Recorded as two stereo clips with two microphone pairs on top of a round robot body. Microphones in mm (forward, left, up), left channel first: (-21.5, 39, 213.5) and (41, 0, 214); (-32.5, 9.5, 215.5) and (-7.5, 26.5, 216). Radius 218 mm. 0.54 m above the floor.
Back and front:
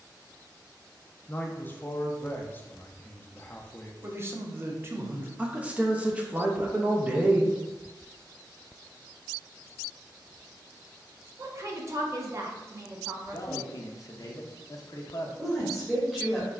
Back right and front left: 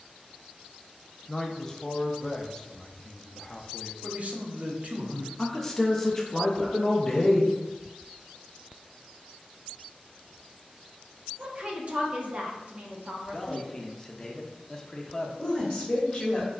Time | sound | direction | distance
1.3 | a man speaking | 170° left | 0.7 m
4.0 | a man speaking | 20° left | 0.7 m
5.4 | a man speaking | 85° right | 0.7 m
11.4 | a woman speaking | straight ahead | 0.9 m
13.3 | a man speaking | 150° left | 0.7 m
15.4 | a woman speaking | 120° right | 1.4 m